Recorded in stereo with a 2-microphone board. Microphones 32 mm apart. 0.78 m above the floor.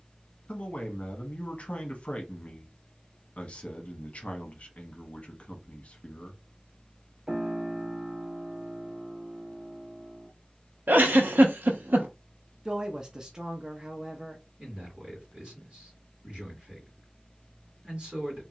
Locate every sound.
0.5 s a man speaking: 35° left (ahead or behind), 0.9 m
7.3 s a piano: 20° right (ahead or behind), 0.6 m
10.9 s a giggle: 65° right (ahead or behind), 0.5 m
12.7 s a woman speaking: 20° right (ahead or behind), 0.6 m
14.6 s a man speaking: 30° right (ahead or behind), 2 m